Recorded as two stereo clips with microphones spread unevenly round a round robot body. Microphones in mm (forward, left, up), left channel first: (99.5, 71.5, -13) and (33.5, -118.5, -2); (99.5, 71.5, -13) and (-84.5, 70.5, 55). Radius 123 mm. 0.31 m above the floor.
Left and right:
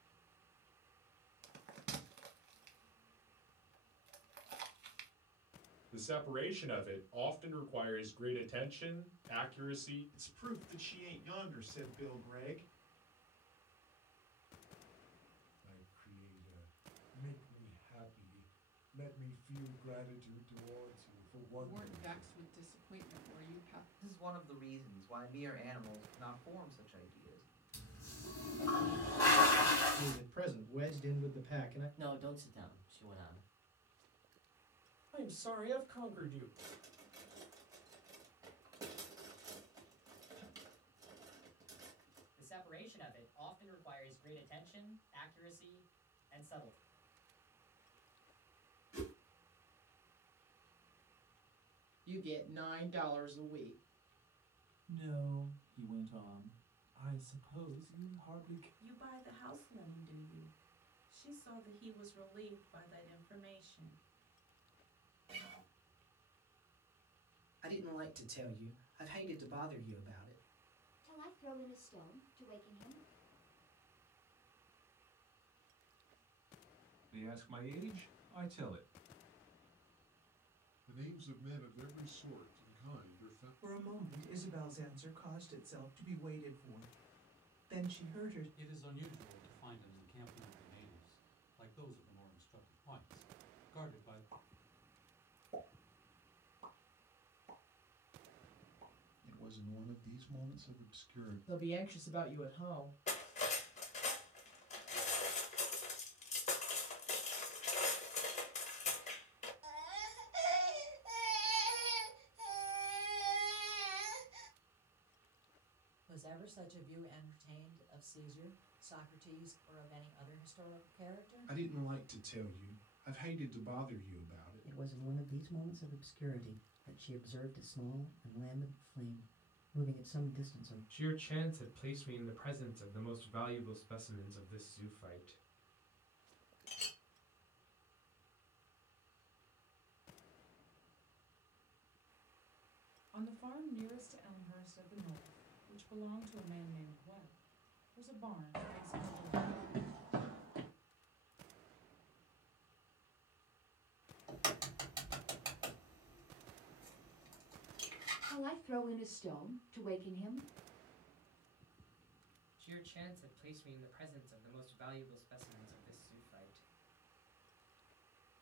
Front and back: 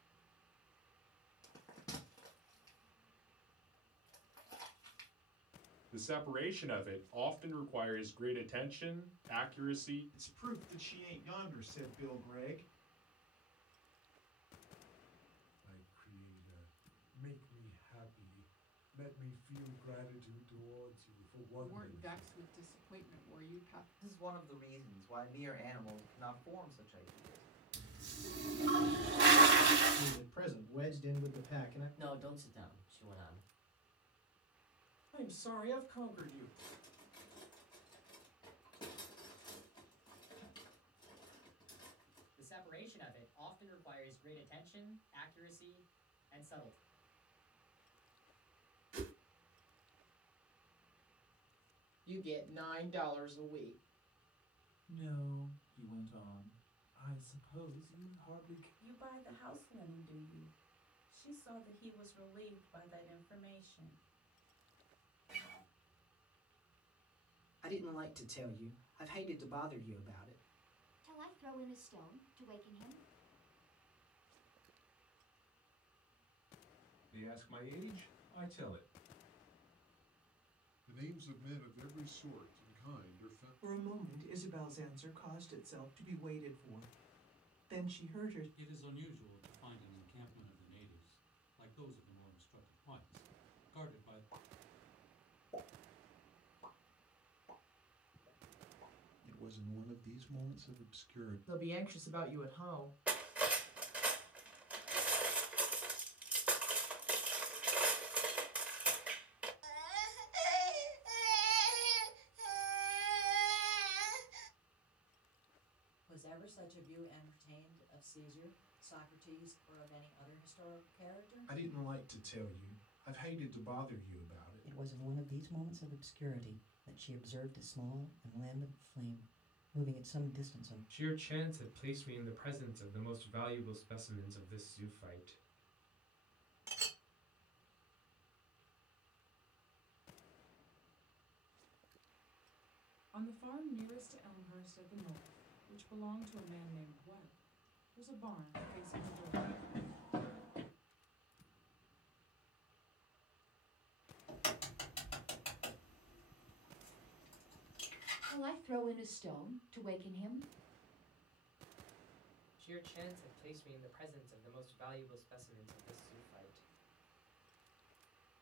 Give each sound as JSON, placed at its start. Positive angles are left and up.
{"t": 1.4, "sound": "a bell", "azimuth_deg": -75, "distance_m": 0.8}
{"t": 5.9, "sound": "a man speaking", "azimuth_deg": -140, "distance_m": 1.1}
{"t": 10.1, "sound": "a man speaking", "azimuth_deg": -70, "distance_m": 2.5}
{"t": 15.6, "sound": "a man speaking", "azimuth_deg": -80, "distance_m": 1.8}
{"t": 21.6, "sound": "a woman speaking", "azimuth_deg": -60, "distance_m": 1.5}
{"t": 24.0, "sound": "a man speaking", "azimuth_deg": -25, "distance_m": 1.5}
{"t": 27.7, "sound": "a toilet flushing", "azimuth_deg": 145, "distance_m": 0.8}
{"t": 30.0, "sound": "a man speaking", "azimuth_deg": -65, "distance_m": 2.0}
{"t": 32.0, "sound": "a man speaking", "azimuth_deg": -70, "distance_m": 2.0}
{"t": 35.1, "sound": "a man speaking", "azimuth_deg": -45, "distance_m": 1.9}
{"t": 36.6, "sound": "a drawer", "azimuth_deg": -40, "distance_m": 1.1}
{"t": 42.4, "sound": "a man speaking", "azimuth_deg": 5, "distance_m": 1.7}
{"t": 48.9, "sound": "a whoosh", "azimuth_deg": 175, "distance_m": 0.7}
{"t": 52.1, "sound": "a woman speaking", "azimuth_deg": -110, "distance_m": 1.5}
{"t": 54.9, "sound": "a man speaking", "azimuth_deg": -50, "distance_m": 1.9}
{"t": 58.8, "sound": "a woman speaking", "azimuth_deg": -95, "distance_m": 2.0}
{"t": 65.3, "sound": "a guitar", "azimuth_deg": -70, "distance_m": 1.1}
{"t": 67.6, "sound": "a man speaking", "azimuth_deg": -75, "distance_m": 2.0}
{"t": 71.0, "sound": "a woman speaking", "azimuth_deg": 70, "distance_m": 1.1}
{"t": 77.1, "sound": "a man speaking", "azimuth_deg": -55, "distance_m": 2.0}
{"t": 80.9, "sound": "a man speaking", "azimuth_deg": -155, "distance_m": 1.3}
{"t": 83.6, "sound": "a woman speaking", "azimuth_deg": -120, "distance_m": 1.3}
{"t": 88.6, "sound": "a man speaking", "azimuth_deg": 10, "distance_m": 1.5}
{"t": 94.3, "sound": "a pop", "azimuth_deg": -55, "distance_m": 1.8}
{"t": 99.2, "sound": "a man speaking", "azimuth_deg": -130, "distance_m": 0.8}
{"t": 101.5, "sound": "a woman speaking", "azimuth_deg": 80, "distance_m": 1.1}
{"t": 103.1, "sound": "cutlery clinking", "azimuth_deg": 75, "distance_m": 0.7}
{"t": 109.6, "sound": "a baby crying", "azimuth_deg": -170, "distance_m": 0.6}
{"t": 116.1, "sound": "a woman speaking", "azimuth_deg": -45, "distance_m": 1.9}
{"t": 121.5, "sound": "a man speaking", "azimuth_deg": -85, "distance_m": 2.0}
{"t": 124.6, "sound": "a man speaking", "azimuth_deg": 140, "distance_m": 1.1}
{"t": 130.9, "sound": "a man speaking", "azimuth_deg": 145, "distance_m": 1.5}
{"t": 136.7, "sound": "a clink", "azimuth_deg": 85, "distance_m": 0.6}
{"t": 143.1, "sound": "a woman speaking", "azimuth_deg": -110, "distance_m": 0.9}
{"t": 148.5, "sound": "footsteps", "azimuth_deg": -20, "distance_m": 1.4}
{"t": 154.3, "sound": "a crack", "azimuth_deg": -45, "distance_m": 1.7}
{"t": 158.3, "sound": "a woman speaking", "azimuth_deg": 115, "distance_m": 1.2}
{"t": 162.6, "sound": "a man speaking", "azimuth_deg": -115, "distance_m": 1.4}